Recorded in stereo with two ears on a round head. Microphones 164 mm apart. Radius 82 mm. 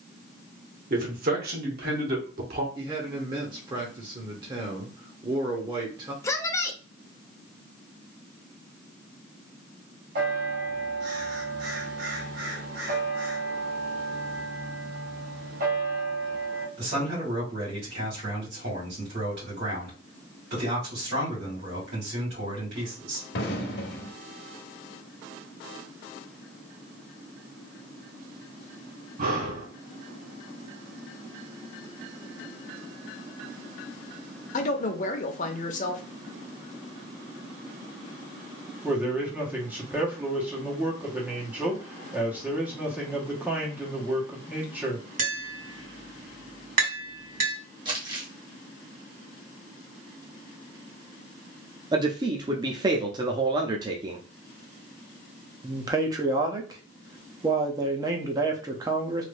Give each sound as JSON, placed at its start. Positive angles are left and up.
{"t": 0.9, "sound": "a man speaking", "side_deg": -50, "distance_m": 1.4}
{"t": 2.8, "sound": "a man speaking", "side_deg": -25, "distance_m": 1.0}
{"t": 6.2, "sound": "a woman speaking", "side_deg": 15, "distance_m": 0.6}
{"t": 10.2, "sound": "a bell", "side_deg": -55, "distance_m": 1.5}
{"t": 16.8, "sound": "a man speaking", "side_deg": -60, "distance_m": 2.0}
{"t": 23.3, "sound": "an explosion", "side_deg": 60, "distance_m": 0.8}
{"t": 29.2, "sound": "breathing", "side_deg": -45, "distance_m": 2.5}
{"t": 34.5, "sound": "a woman speaking", "side_deg": 45, "distance_m": 0.7}
{"t": 38.8, "sound": "a man speaking", "side_deg": -10, "distance_m": 1.2}
{"t": 45.2, "sound": "tapping", "side_deg": -45, "distance_m": 2.5}
{"t": 47.9, "sound": "crumpling", "side_deg": -25, "distance_m": 1.3}
{"t": 51.9, "sound": "a man speaking", "side_deg": -25, "distance_m": 0.5}
{"t": 55.6, "sound": "a man speaking", "side_deg": -20, "distance_m": 0.8}